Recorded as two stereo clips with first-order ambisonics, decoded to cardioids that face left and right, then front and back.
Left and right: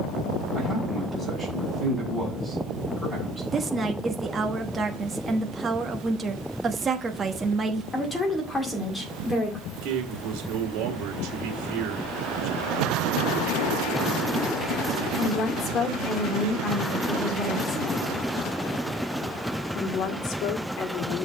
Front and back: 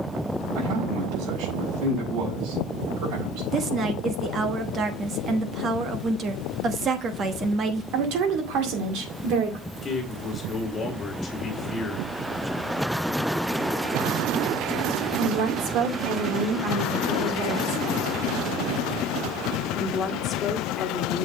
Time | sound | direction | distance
0.5 | a man speaking | 175° right | 5.5 m
3.5 | a woman speaking | 145° right | 1.1 m
7.9 | a woman speaking | 170° left | 2 m
9.7 | a man speaking | 70° right | 2 m
15.2 | a woman speaking | 150° left | 1.8 m
19.8 | a woman speaking | 60° left | 1.4 m